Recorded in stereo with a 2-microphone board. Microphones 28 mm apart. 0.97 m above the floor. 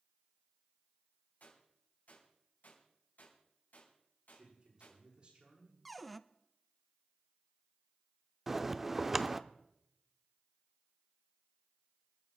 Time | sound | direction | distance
1.4 | a gunshot | 65° left (ahead or behind) | 4 m
4.3 | a man speaking | 40° right (ahead or behind) | 8.5 m
5.8 | a cupboard door | centre (ahead or behind) | 0.5 m
8.5 | a bell | 10° right (ahead or behind) | 0.6 m